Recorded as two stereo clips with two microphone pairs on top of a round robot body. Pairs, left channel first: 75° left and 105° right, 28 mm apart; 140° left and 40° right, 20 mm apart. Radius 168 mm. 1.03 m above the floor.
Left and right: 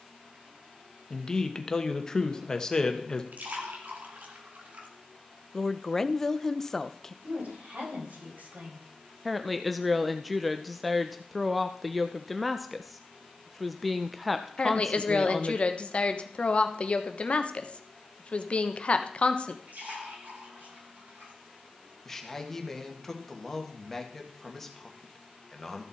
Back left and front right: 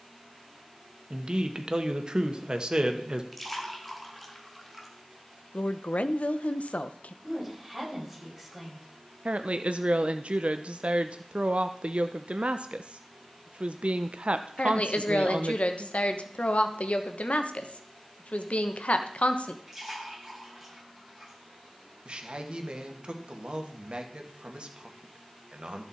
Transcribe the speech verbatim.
Indeed, to tell you the truth, I said, as Lord Grenville himself came. Good heavens, he exclaimed. Apparently Israel and Judah desired to throw off the yoke of Damascus, which was being kept Apparently constantly Israel and the... Judah desired to throw off the yoke of Damascus, which was being kept constantly. The Shaggy Man took the love magnet from his pocket and on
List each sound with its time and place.
1.1 s a man speaking: 10° left, 1.3 m
3.3 s a splash: 130° right, 1.6 m
5.5 s a woman speaking: 155° left, 0.5 m
7.2 s a woman speaking: 120° right, 6 m
9.2 s a woman speaking: 15° right, 0.5 m
14.6 s a woman speaking: 120° left, 1.1 m
19.7 s a splash: 115° right, 7.5 m
22.1 s a man speaking: straight ahead, 1.7 m